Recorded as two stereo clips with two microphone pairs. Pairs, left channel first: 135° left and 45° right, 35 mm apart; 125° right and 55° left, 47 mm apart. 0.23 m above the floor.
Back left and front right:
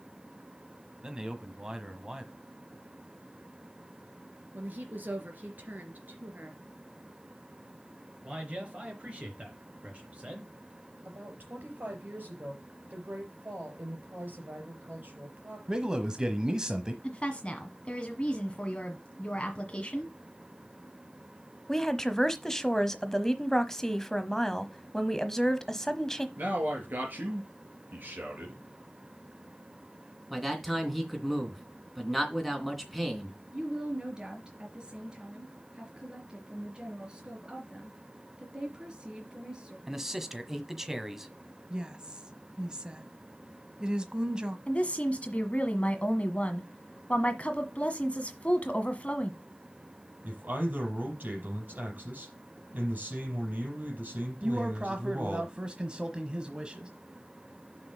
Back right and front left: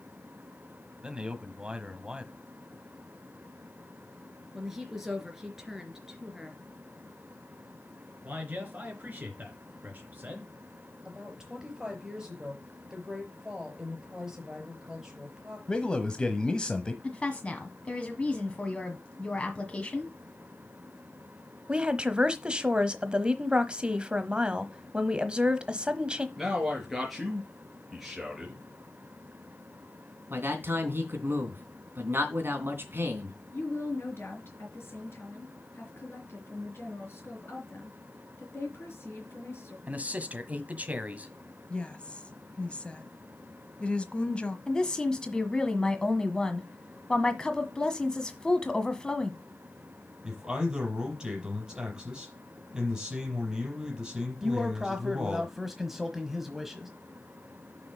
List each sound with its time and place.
1.0 s a man speaking: 5° left, 1.2 m
4.5 s a woman speaking: 25° right, 3 m
8.2 s a man speaking: 5° left, 4 m
11.1 s a woman speaking: 20° right, 5 m
15.7 s a man speaking: 80° right, 1.0 m
17.0 s a woman speaking: straight behind, 1.5 m
21.7 s a woman speaking: 80° left, 1.0 m
26.4 s a man speaking: 30° right, 3.5 m
30.3 s a man speaking: 40° left, 2.5 m
33.5 s a woman speaking: 105° right, 4 m
39.9 s a man speaking: 30° left, 1.3 m
41.7 s a woman speaking: 80° right, 1.1 m
44.7 s a woman speaking: 165° left, 1.5 m
50.2 s a man speaking: 20° right, 5 m
54.4 s a man speaking: 20° right, 1.1 m